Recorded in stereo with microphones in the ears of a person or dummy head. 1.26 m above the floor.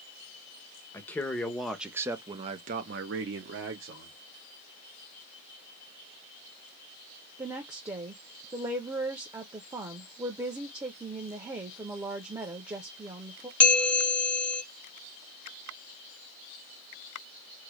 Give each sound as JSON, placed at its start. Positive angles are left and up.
{"t": 0.9, "sound": "a man speaking", "side_deg": 15, "distance_m": 1.1}
{"t": 7.4, "sound": "a woman speaking", "side_deg": -20, "distance_m": 0.5}
{"t": 13.6, "sound": "a bell", "side_deg": 5, "distance_m": 0.6}